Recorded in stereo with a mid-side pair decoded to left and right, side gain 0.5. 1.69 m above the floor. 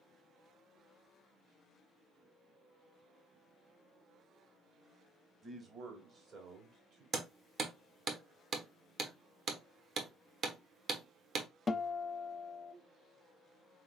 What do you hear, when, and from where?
5.4 s a man speaking: 40° right, 2 m; by 7.0 s 70° right, 2.5 m
7.1 s hammering: 50° right, 1.1 m
11.7 s a guitar: 25° left, 0.5 m